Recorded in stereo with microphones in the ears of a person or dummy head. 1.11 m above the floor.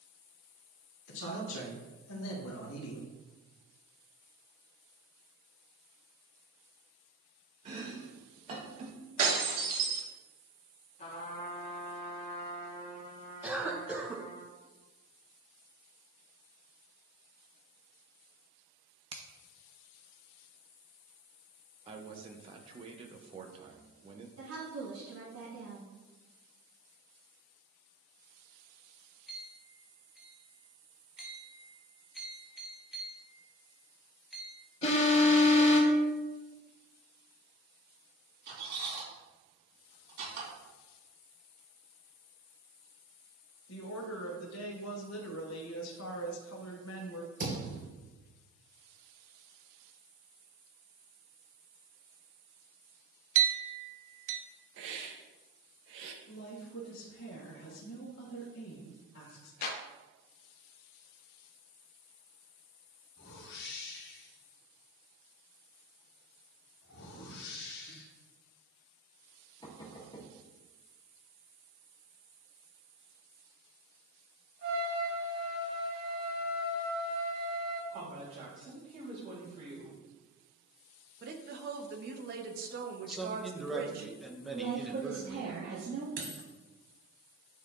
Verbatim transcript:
The child drank and then went on eating. I was infatuated aforetime when it... But how foolish to write that down. The order of the day was literally as far as colored men were... Life with despair has no other aim, asks God. Papa Jackson, here is one for you. But it behoved the mutilated stone which guards the bridge. Some indirectly and many inadvertently. Hair has no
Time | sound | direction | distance
1.1 | a man speaking | 75° left (ahead or behind) | 2.5 m
7.7 | chopping | 35° right (ahead or behind) | 1.3 m
9.2 | breaking glass | 45° right (ahead or behind) | 3 m
11.0 | a trumpet | 40° left (ahead or behind) | 2 m
13.4 | a cough | 10° right (ahead or behind) | 0.8 m
19.1 | a finger snap | 35° right (ahead or behind) | 0.7 m
21.9 | a man speaking | 20° right (ahead or behind) | 0.6 m
24.4 | a woman speaking | 75° right (ahead or behind) | 1.7 m
29.3 | a clink | 5° right (ahead or behind) | 1.4 m
34.8 | an alarm | 40° left (ahead or behind) | 1.4 m
38.5 | a squeak | 55° right (ahead or behind) | 3.5 m
43.7 | a woman speaking | 70° left (ahead or behind) | 1.1 m
47.4 | a thud | 60° right (ahead or behind) | 3 m
53.4 | a clink | 70° right (ahead or behind) | 0.6 m
54.8 | a hiss | 65° right (ahead or behind) | 1.0 m
56.2 | a woman speaking | 70° left (ahead or behind) | 1.5 m
59.6 | a clap | 55° left (ahead or behind) | 1.0 m
63.2 | a whoosh | 55° left (ahead or behind) | 1.0 m
69.6 | knocking | 30° left (ahead or behind) | 1.3 m
74.6 | a trumpet | 60° right (ahead or behind) | 1.6 m
77.9 | a woman speaking | 45° right (ahead or behind) | 2 m
81.2 | a woman speaking | 40° right (ahead or behind) | 0.8 m
83.1 | a man speaking | 5° left (ahead or behind) | 0.8 m
84.5 | a woman speaking | 70° right (ahead or behind) | 2 m
86.2 | a dropped coin | 65° right (ahead or behind) | 1.7 m